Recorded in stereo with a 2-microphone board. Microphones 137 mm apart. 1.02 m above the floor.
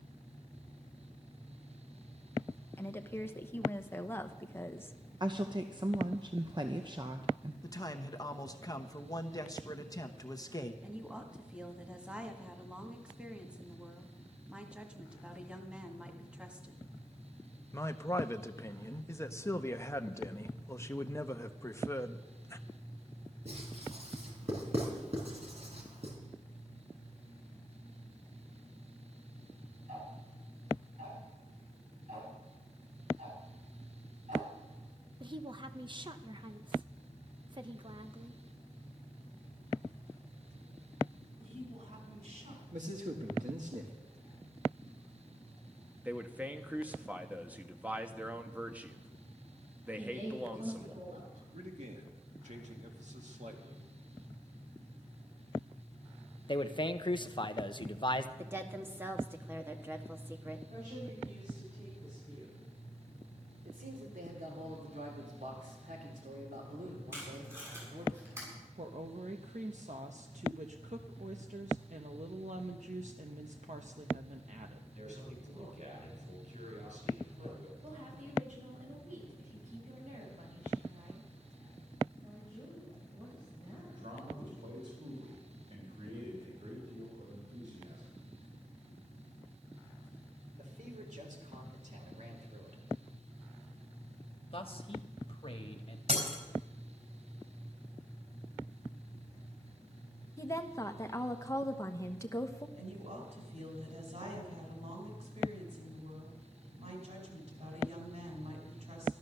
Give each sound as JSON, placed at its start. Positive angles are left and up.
{"t": 2.8, "sound": "a woman speaking", "side_deg": 20, "distance_m": 1.0}
{"t": 5.2, "sound": "a woman speaking", "side_deg": -35, "distance_m": 0.8}
{"t": 7.6, "sound": "a man speaking", "side_deg": 25, "distance_m": 1.0}
{"t": 10.8, "sound": "a woman speaking", "side_deg": -10, "distance_m": 1.7}
{"t": 17.7, "sound": "a man speaking", "side_deg": 20, "distance_m": 0.8}
{"t": 23.4, "sound": "writing", "side_deg": -50, "distance_m": 3.5}
{"t": 29.9, "sound": "ticking", "side_deg": -70, "distance_m": 7.5}
{"t": 35.2, "sound": "a woman speaking", "side_deg": -35, "distance_m": 0.8}
{"t": 41.4, "sound": "a woman speaking", "side_deg": -60, "distance_m": 4.5}
{"t": 42.7, "sound": "a man speaking", "side_deg": -65, "distance_m": 1.6}
{"t": 46.0, "sound": "a man speaking", "side_deg": -10, "distance_m": 1.1}
{"t": 50.0, "sound": "a woman speaking", "side_deg": -70, "distance_m": 8.5}
{"t": 51.5, "sound": "a man speaking", "side_deg": -60, "distance_m": 2.0}
{"t": 56.5, "sound": "a man speaking", "side_deg": 35, "distance_m": 0.7}
{"t": 58.4, "sound": "a woman speaking", "side_deg": -15, "distance_m": 1.4}
{"t": 60.7, "sound": "a woman speaking", "side_deg": -60, "distance_m": 7.5}
{"t": 63.6, "sound": "a man speaking", "side_deg": -80, "distance_m": 3.0}
{"t": 67.1, "sound": "tape being pulled", "side_deg": -20, "distance_m": 7.5}
{"t": 68.8, "sound": "a woman speaking", "side_deg": -65, "distance_m": 0.8}
{"t": 75.0, "sound": "a man speaking", "side_deg": -65, "distance_m": 7.0}
{"t": 77.8, "sound": "a woman speaking", "side_deg": -70, "distance_m": 6.5}
{"t": 82.2, "sound": "a woman speaking", "side_deg": -35, "distance_m": 5.0}
{"t": 83.9, "sound": "a man speaking", "side_deg": -70, "distance_m": 4.0}
{"t": 90.6, "sound": "a man speaking", "side_deg": -70, "distance_m": 3.5}
{"t": 94.5, "sound": "a man speaking", "side_deg": 45, "distance_m": 1.4}
{"t": 96.1, "sound": "breaking glass", "side_deg": -60, "distance_m": 4.0}
{"t": 100.4, "sound": "a woman speaking", "side_deg": 25, "distance_m": 1.1}
{"t": 102.8, "sound": "a woman speaking", "side_deg": -60, "distance_m": 4.5}